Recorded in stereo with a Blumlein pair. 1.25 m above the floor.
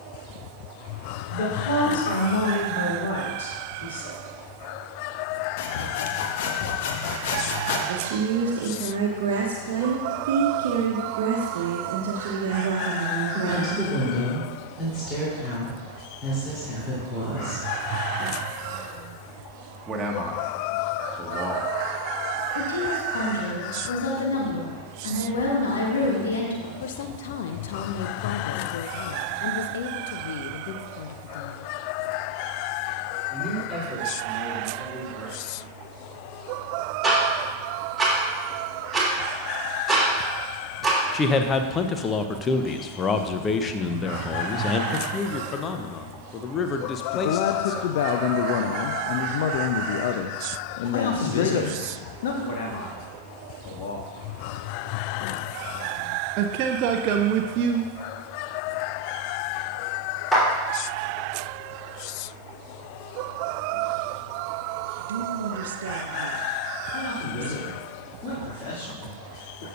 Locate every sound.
1.3 s a woman speaking: 55° left, 4 m
5.6 s sawing: 50° left, 1.1 m
7.9 s a woman speaking: 55° right, 1.0 m
13.3 s a woman speaking: 25° left, 3.5 m
19.9 s a man speaking: 15° right, 1.8 m
22.6 s a woman speaking: 60° left, 2 m
26.8 s a woman speaking: 55° left, 0.7 m
33.3 s a man speaking: 10° left, 3.5 m
37.0 s ticking: 5° right, 3 m
41.1 s a man speaking: 20° left, 0.8 m
44.9 s a man speaking: 25° left, 0.7 m
47.1 s a man speaking: 50° left, 0.6 m
50.9 s a man speaking: 55° left, 1.5 m
52.4 s a man speaking: 45° left, 2 m
56.4 s a man speaking: 40° right, 0.6 m
60.3 s a clap: 5° left, 3.5 m
65.0 s a woman speaking: 65° right, 0.8 m
66.9 s a man speaking: 45° left, 2.5 m